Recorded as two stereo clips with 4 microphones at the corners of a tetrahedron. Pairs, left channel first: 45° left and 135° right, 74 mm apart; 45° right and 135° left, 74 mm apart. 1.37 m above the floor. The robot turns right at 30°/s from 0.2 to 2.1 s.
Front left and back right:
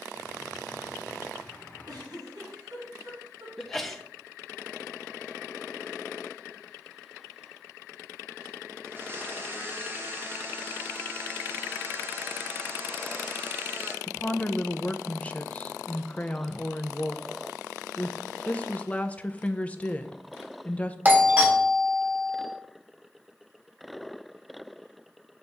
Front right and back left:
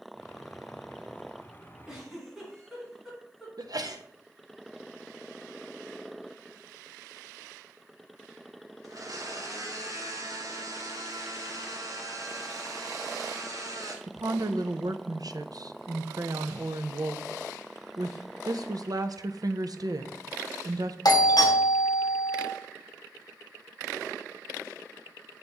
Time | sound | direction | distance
1.9 | a giggle | 145° right | 2.5 m
3.6 | a sneeze | 130° left | 0.8 m
8.8 | a blender | 170° left | 1.0 m
14.1 | a woman speaking | 115° left | 0.5 m
21.1 | a doorbell | 70° right | 1.0 m